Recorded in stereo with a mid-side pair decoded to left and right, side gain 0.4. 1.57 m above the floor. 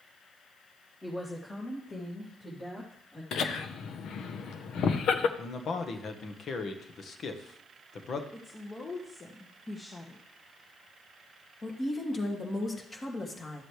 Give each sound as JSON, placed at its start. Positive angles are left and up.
{"t": 1.0, "sound": "a woman speaking", "azimuth_deg": 10, "distance_m": 1.9}
{"t": 3.3, "sound": "laughter", "azimuth_deg": 70, "distance_m": 1.1}
{"t": 5.4, "sound": "a man speaking", "azimuth_deg": 55, "distance_m": 1.4}
{"t": 8.3, "sound": "a woman speaking", "azimuth_deg": 30, "distance_m": 1.5}
{"t": 11.6, "sound": "a woman speaking", "azimuth_deg": 30, "distance_m": 2.5}